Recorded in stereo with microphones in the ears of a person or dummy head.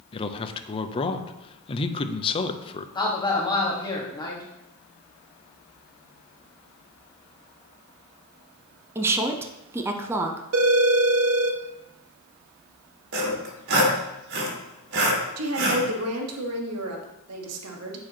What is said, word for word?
It'll have to go abroad, and he couldn't sell it for... Stop about a mile up here, Knight. In short, the eclogue. She had made the grand tour in Europe, they discovered,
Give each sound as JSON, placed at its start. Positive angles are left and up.
{"t": 0.1, "sound": "a man speaking", "side_deg": 35, "distance_m": 0.7}
{"t": 3.0, "sound": "a man speaking", "side_deg": 15, "distance_m": 1.7}
{"t": 8.9, "sound": "a woman speaking", "side_deg": -10, "distance_m": 0.5}
{"t": 10.5, "sound": "a phone ringing", "side_deg": -65, "distance_m": 1.1}
{"t": 13.1, "sound": "sawing", "side_deg": -50, "distance_m": 2.5}
{"t": 15.4, "sound": "a woman speaking", "side_deg": -75, "distance_m": 1.5}